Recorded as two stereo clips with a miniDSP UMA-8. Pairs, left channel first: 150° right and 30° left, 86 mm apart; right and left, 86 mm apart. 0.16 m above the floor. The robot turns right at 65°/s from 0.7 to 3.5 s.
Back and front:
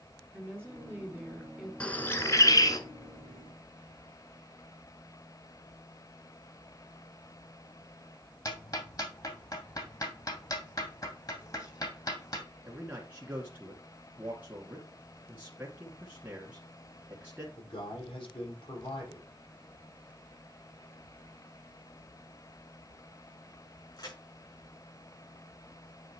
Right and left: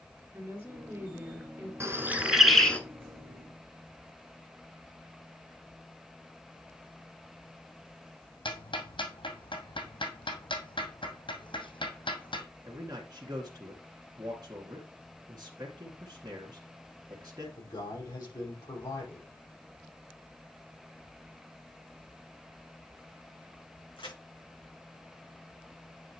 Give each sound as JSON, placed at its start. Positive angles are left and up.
{"t": 0.3, "sound": "a woman speaking", "azimuth_deg": 50, "distance_m": 1.6}
{"t": 1.8, "sound": "a bird", "azimuth_deg": 135, "distance_m": 1.4}
{"t": 8.4, "sound": "ticking", "azimuth_deg": -110, "distance_m": 2.0}
{"t": 12.6, "sound": "a man speaking", "azimuth_deg": 95, "distance_m": 1.9}
{"t": 17.6, "sound": "a man speaking", "azimuth_deg": -140, "distance_m": 6.0}
{"t": 24.0, "sound": "a crack", "azimuth_deg": -120, "distance_m": 5.5}